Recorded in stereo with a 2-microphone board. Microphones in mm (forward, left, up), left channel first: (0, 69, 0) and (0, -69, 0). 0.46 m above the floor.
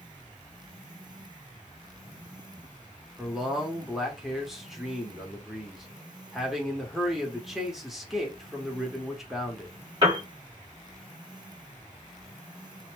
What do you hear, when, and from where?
3.2 s a man speaking: centre (ahead or behind), 0.9 m
10.0 s a piano: 35° right (ahead or behind), 1.3 m